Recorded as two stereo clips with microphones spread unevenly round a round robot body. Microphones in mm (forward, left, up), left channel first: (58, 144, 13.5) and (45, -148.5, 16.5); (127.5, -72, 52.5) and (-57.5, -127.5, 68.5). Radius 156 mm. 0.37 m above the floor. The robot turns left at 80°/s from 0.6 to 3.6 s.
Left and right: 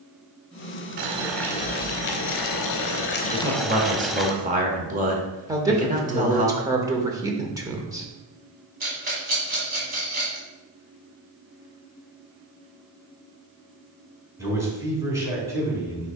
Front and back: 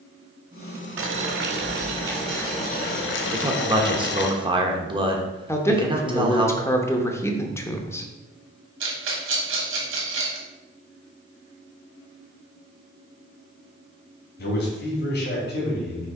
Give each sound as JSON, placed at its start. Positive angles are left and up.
{"t": 1.0, "sound": "boiling", "azimuth_deg": -150, "distance_m": 0.9}
{"t": 3.3, "sound": "a man speaking", "azimuth_deg": -95, "distance_m": 1.2}
{"t": 5.5, "sound": "a man speaking", "azimuth_deg": -30, "distance_m": 0.8}
{"t": 8.8, "sound": "a rattle", "azimuth_deg": -155, "distance_m": 1.7}
{"t": 14.4, "sound": "a man speaking", "azimuth_deg": -10, "distance_m": 3.0}